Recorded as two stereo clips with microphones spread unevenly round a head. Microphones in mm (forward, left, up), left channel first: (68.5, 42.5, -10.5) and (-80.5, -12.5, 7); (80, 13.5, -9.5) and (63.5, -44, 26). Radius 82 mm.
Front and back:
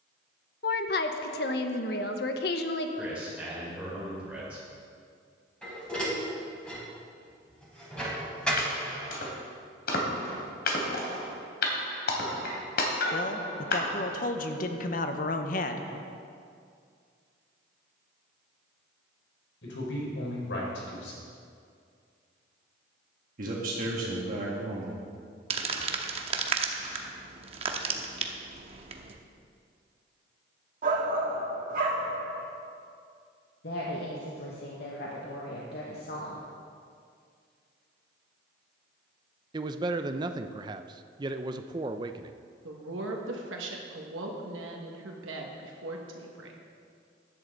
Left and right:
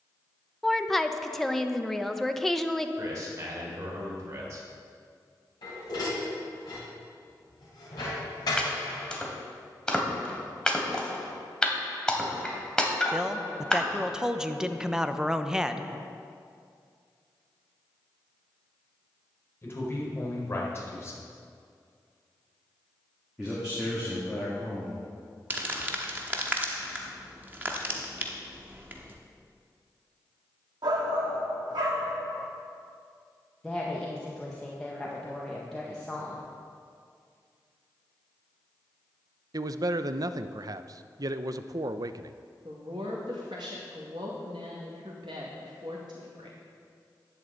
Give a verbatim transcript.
Hornpipes, cotillions, and reels were occasionally Chris added her own threads. Bill, what that girl told you didn't come out of her own head. It will be only right to do so. He's upstairs in the back room. There they innocently sing their repertory of dirty song. It was better than nothing, perhaps, yet it was a poor awakening. The roar of the freshet awoke Nan in her bed before daybreak.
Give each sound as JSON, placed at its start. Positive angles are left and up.
{"t": 0.6, "sound": "a woman speaking", "azimuth_deg": -5, "distance_m": 0.9}
{"t": 3.0, "sound": "a man speaking", "azimuth_deg": -80, "distance_m": 4.5}
{"t": 5.6, "sound": "dishes clattering", "azimuth_deg": 105, "distance_m": 5.5}
{"t": 8.6, "sound": "chopping", "azimuth_deg": -15, "distance_m": 3.0}
{"t": 13.1, "sound": "a man speaking", "azimuth_deg": -15, "distance_m": 0.9}
{"t": 19.6, "sound": "a man speaking", "azimuth_deg": 25, "distance_m": 4.5}
{"t": 23.4, "sound": "a man speaking", "azimuth_deg": 165, "distance_m": 2.0}
{"t": 25.5, "sound": "crumpling", "azimuth_deg": -120, "distance_m": 1.0}
{"t": 30.8, "sound": "a shout", "azimuth_deg": -120, "distance_m": 2.5}
{"t": 33.6, "sound": "a woman speaking", "azimuth_deg": 5, "distance_m": 1.7}
{"t": 39.5, "sound": "a man speaking", "azimuth_deg": -95, "distance_m": 0.5}
{"t": 42.6, "sound": "a woman speaking", "azimuth_deg": -155, "distance_m": 1.8}